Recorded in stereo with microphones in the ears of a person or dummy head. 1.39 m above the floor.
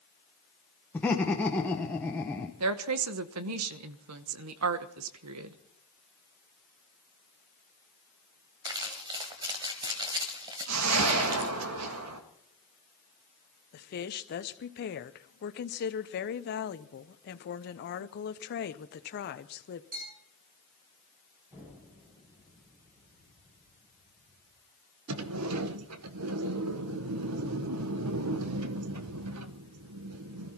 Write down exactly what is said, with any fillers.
There are traces of Phoenician influence in the art of this period. The fish thus prepared were considered very valuable and formed an article of trade with the tribes living.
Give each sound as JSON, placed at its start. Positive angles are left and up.
{"t": 0.9, "sound": "laughter", "side_deg": 5, "distance_m": 1.1}
{"t": 2.6, "sound": "a woman speaking", "side_deg": -80, "distance_m": 1.0}
{"t": 8.7, "sound": "crumpling", "side_deg": -15, "distance_m": 1.3}
{"t": 10.7, "sound": "a whoosh", "side_deg": -85, "distance_m": 1.6}
{"t": 13.7, "sound": "a woman speaking", "side_deg": 50, "distance_m": 0.8}
{"t": 19.9, "sound": "a bell", "side_deg": -45, "distance_m": 10.0}
{"t": 21.5, "sound": "an explosion", "side_deg": -15, "distance_m": 8.0}
{"t": 25.1, "sound": "a sliding door", "side_deg": -85, "distance_m": 0.9}